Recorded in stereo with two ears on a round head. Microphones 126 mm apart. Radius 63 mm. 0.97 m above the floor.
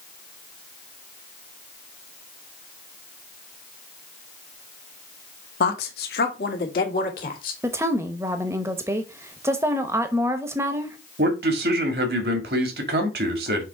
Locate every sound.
5.6 s a woman speaking: 80° left, 1.6 m; by 7.5 s 60° left (ahead or behind), 2.5 m
7.6 s a woman speaking: 20° right (ahead or behind), 1.0 m
11.2 s a man speaking: 75° right (ahead or behind), 1.9 m